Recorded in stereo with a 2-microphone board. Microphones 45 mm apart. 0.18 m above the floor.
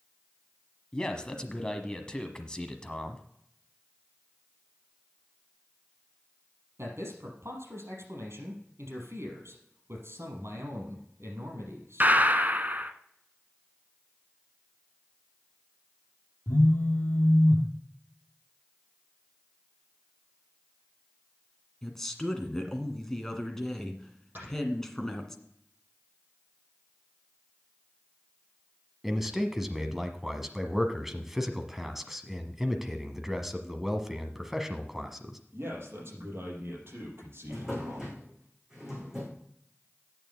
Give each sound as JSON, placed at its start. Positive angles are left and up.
{"t": 0.9, "sound": "a man speaking", "side_deg": 20, "distance_m": 1.2}
{"t": 6.8, "sound": "a man speaking", "side_deg": -75, "distance_m": 4.0}
{"t": 12.0, "sound": "a gunshot", "side_deg": -40, "distance_m": 0.8}
{"t": 16.5, "sound": "a phone buzzing", "side_deg": 75, "distance_m": 1.8}
{"t": 21.8, "sound": "a woman speaking", "side_deg": 10, "distance_m": 1.7}
{"t": 24.4, "sound": "snoring", "side_deg": -45, "distance_m": 7.5}
{"t": 29.0, "sound": "a man speaking", "side_deg": -5, "distance_m": 1.2}
{"t": 35.5, "sound": "a man speaking", "side_deg": -60, "distance_m": 5.5}
{"t": 37.5, "sound": "a drawer", "side_deg": -10, "distance_m": 4.0}